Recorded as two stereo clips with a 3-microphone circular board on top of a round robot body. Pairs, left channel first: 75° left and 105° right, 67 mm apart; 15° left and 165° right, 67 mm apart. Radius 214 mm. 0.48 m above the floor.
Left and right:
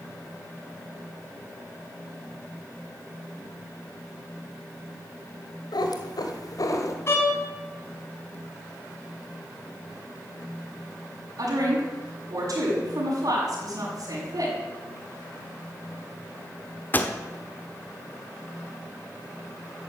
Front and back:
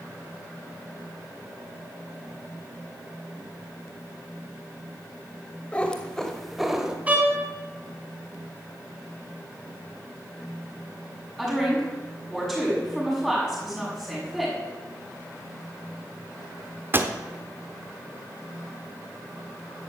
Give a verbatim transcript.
A drink or two from a flask is not the same thing.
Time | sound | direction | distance
5.7 | a cat meowing | 90° left | 1.6 m
7.1 | a violin | 125° left | 3.5 m
11.4 | a woman speaking | 75° right | 6 m
16.9 | a pop | 135° left | 1.4 m